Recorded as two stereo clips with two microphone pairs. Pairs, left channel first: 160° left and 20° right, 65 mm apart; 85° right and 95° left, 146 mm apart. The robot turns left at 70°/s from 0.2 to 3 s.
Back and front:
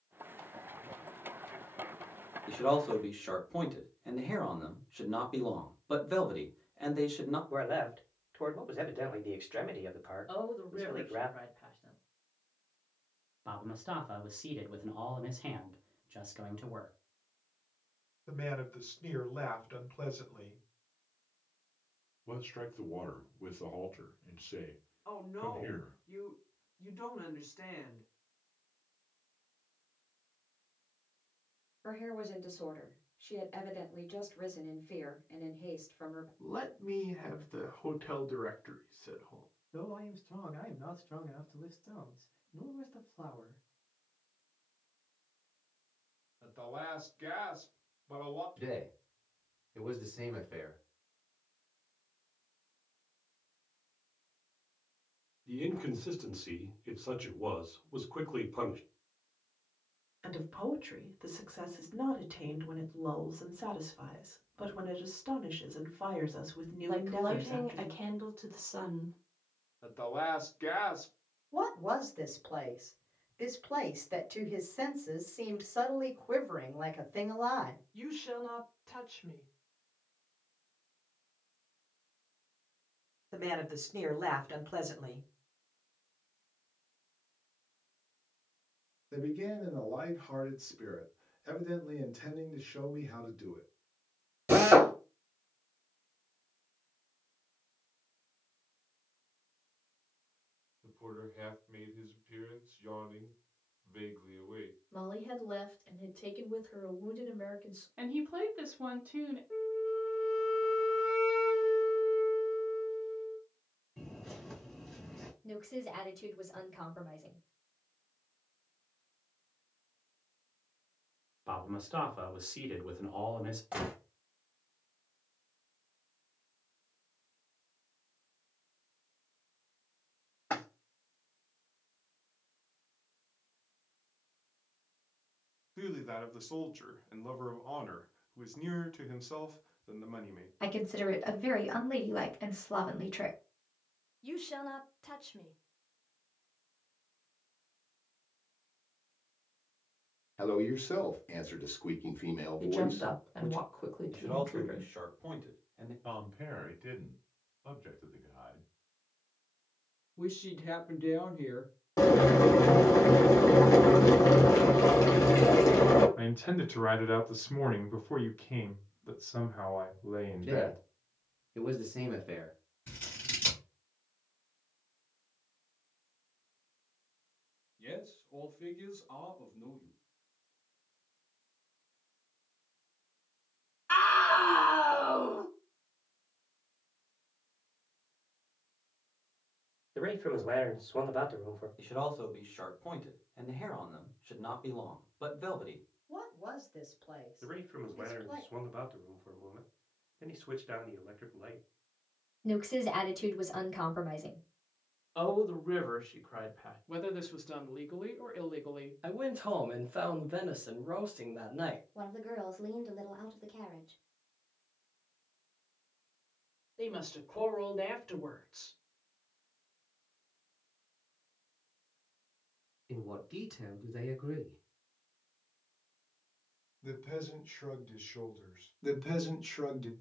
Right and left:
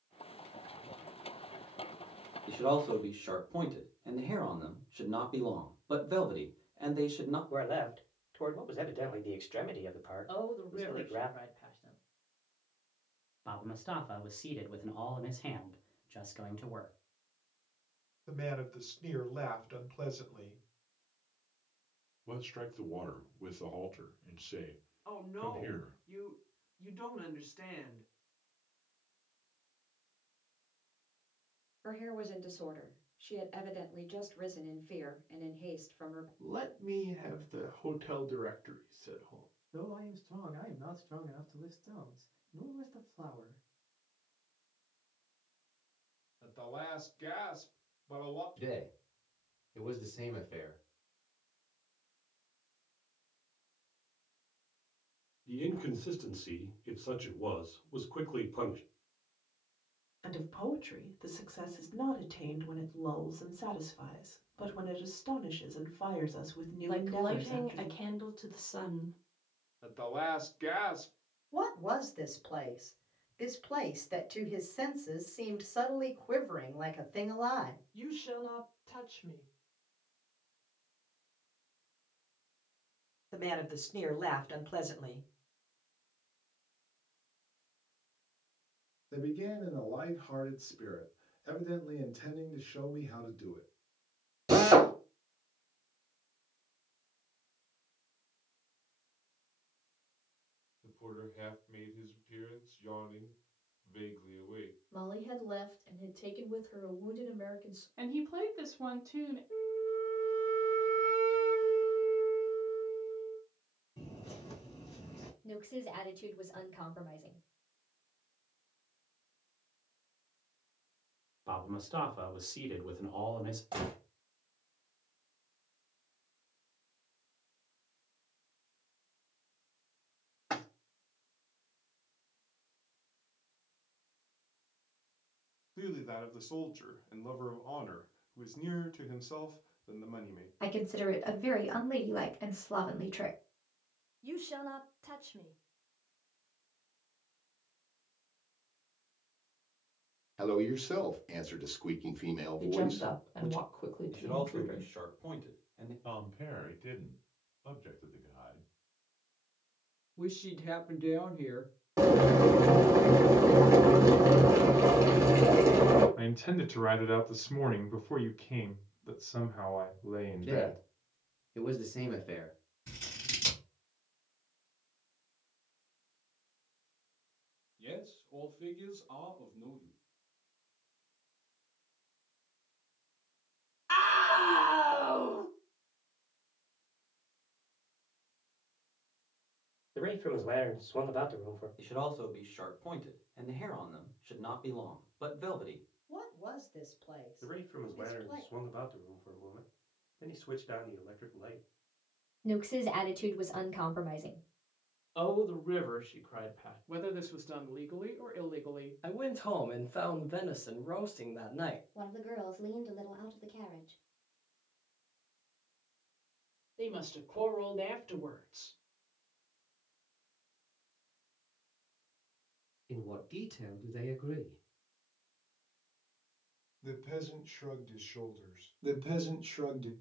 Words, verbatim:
They should also be sharp pointed, and the hair on them should not be long, but velvety, and they should not. Where I left, toward what was evidently the extremity of the park, Oh, the was river! Gra- right past them. Baba Mustafa was seated with an awl in his hand, just going to work. The man of the sneer laughed unpleasantly. Let's strike the water with the halter and say, "Oh no, come here." You, you don't understand. Her hair was in disorder. She had evidently just risen in fear and in haste from her. Let me have the hotel directory, said Holmes. Though I am strong, I am not strong enough to lift stones, nor was the flower. At the last gasp, but a lot. Today, it was the same affair. The inconsistency, if such it was, was quickly punished. And of poetry, the success is not attained when it lulls and satisfies, but when it astonishes and fires us with new like endeavors. Like lighting a candle to the sun. At the last gasp. What was this place? This place that to his senses seemed subtly quivering like a thing alive. You shall not touch me. The man of the sneer laughed unpleasantly. They began in a light-hearted spirit, evidently intending to show me how to do it. The porter half made his appearance, yawning, vaguely awake. Molly had left and had taken with her a wounded American soldier. And he played this one tune. Nooks's attitude was uncompromising. Baba Mustafa was seated with an awl in his... Clearly that of the soldier and lover of honor, who is nearer to himself than the money-maker. I consider it a very unladylike and slovenly trick. You shall not touch me. Hello yourself, answered a squeaking female voice. He jumped up and which walked quickly to the intruder. Also be sharp-pointed, and Tom Perry didn't, objected the guide. Wish she'd happen down here. I intended to write it out this morning before you came, but somehow I lay in Today, bed. It was the same affair. Yes, all figures are of no use. Ow! The ray from his lantern swung about the room for... They should also be sharp-pointed, and the hair on them should not be long, but velvety. What was this place? The ray from his lantern swung about the room for a moment. Then he switched on the electric light. Nooks's attitude was uncompromising. Oh, the river, she cried past. Whether this was done legally or illegally. I went home and found venison roasting that night. One of the girls leaned a little out of the carriage. They must have quarreled afterwards. In what detail do they agree? The peasant shrugged his shoulders. The peasant shrugged it.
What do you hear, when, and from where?
2.5 s a man speaking: 110° left, 0.9 m; by 7.4 s 70° left, 0.9 m
7.5 s a man speaking: 70° right, 1.7 m
10.3 s a man speaking: 140° right, 0.9 m
13.4 s a man speaking: 15° right, 0.6 m
18.3 s a man speaking: straight behind, 1.1 m
22.3 s a man speaking: straight behind, 0.8 m
25.1 s a woman speaking: 160° right, 1.3 m
31.8 s a woman speaking: 155° right, 1.7 m
36.4 s a man speaking: 95° left, 1.5 m
39.7 s a man speaking: 130° left, 1.3 m
46.4 s a woman speaking: 55° right, 1.3 m
48.6 s a man speaking: 85° right, 1.6 m
55.5 s a man speaking: 80° right, 1.1 m
60.2 s a woman speaking: 70° right, 1.3 m
66.9 s a woman speaking: 45° right, 1.0 m
69.8 s a woman speaking: 165° right, 0.8 m
71.5 s a woman speaking: 20° left, 1.5 m
77.9 s a woman speaking: 115° right, 1.4 m
83.3 s a man speaking: 15° right, 0.9 m
89.1 s a man speaking: 90° right, 1.2 m
94.5 s a drill: 35° left, 1.1 m
100.8 s a man speaking: 80° right, 1.5 m
104.9 s a woman speaking: 145° right, 1.5 m
108.0 s a woman speaking: 40° left, 0.9 m
109.5 s a flute: 105° right, 0.7 m
114.0 s a bird: 115° right, 1.6 m
115.4 s a woman speaking: 115° right, 1.2 m
121.5 s a man speaking: 50° left, 1.1 m
123.7 s a gunshot: 50° left, 1.0 m
130.5 s a splash: 165° right, 1.6 m
135.8 s a man speaking: 115° right, 0.7 m
140.6 s a woman speaking: 140° right, 0.9 m
144.2 s a woman speaking: 100° left, 0.6 m
150.4 s a man speaking: straight behind, 0.7 m
152.6 s a woman speaking: 120° right, 1.3 m
154.1 s a man speaking: 35° left, 1.3 m
156.0 s a man speaking: 85° right, 1.8 m
160.2 s a woman speaking: 145° right, 1.5 m
162.0 s boiling: 160° left, 0.8 m
166.2 s a man speaking: 150° right, 1.8 m
170.4 s a man speaking: 15° right, 0.7 m
172.9 s scissors: 150° right, 1.7 m
177.8 s a man speaking: 125° left, 1.2 m
183.9 s a scream: 145° right, 1.8 m
189.9 s a man speaking: 125° right, 1.4 m
191.8 s a man speaking: 160° right, 1.1 m
196.1 s a woman speaking: 95° right, 1.7 m
197.4 s a man speaking: 75° right, 0.8 m
202.4 s a woman speaking: 110° right, 1.6 m
205.2 s a man speaking: 120° right, 1.1 m
206.9 s a woman speaking: 100° left, 0.6 m
209.0 s a man speaking: 30° right, 0.7 m
211.9 s a woman speaking: 100° right, 1.3 m
216.8 s a woman speaking: 85° left, 1.2 m
222.9 s a man speaking: 100° right, 1.7 m
226.8 s a man speaking: 150° right, 1.5 m
228.8 s a man speaking: 75° left, 0.9 m